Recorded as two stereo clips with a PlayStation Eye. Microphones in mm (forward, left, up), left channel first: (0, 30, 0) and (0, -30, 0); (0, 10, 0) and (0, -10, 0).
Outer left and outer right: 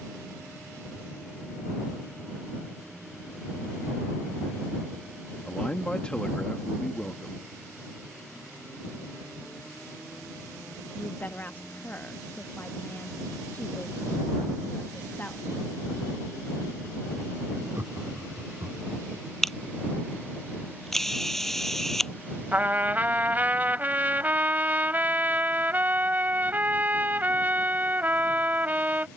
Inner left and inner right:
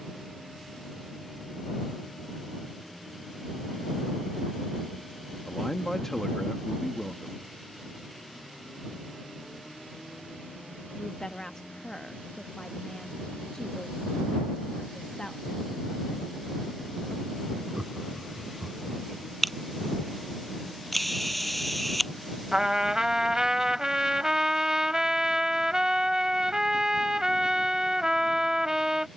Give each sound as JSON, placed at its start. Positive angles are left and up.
{"t": 5.5, "sound": "a man speaking", "side_deg": 15}
{"t": 10.9, "sound": "a woman speaking", "side_deg": 30}
{"t": 17.7, "sound": "laughter", "side_deg": -50}
{"t": 19.4, "sound": "a camera shutter", "side_deg": 5}
{"t": 22.5, "sound": "a trumpet", "side_deg": -30}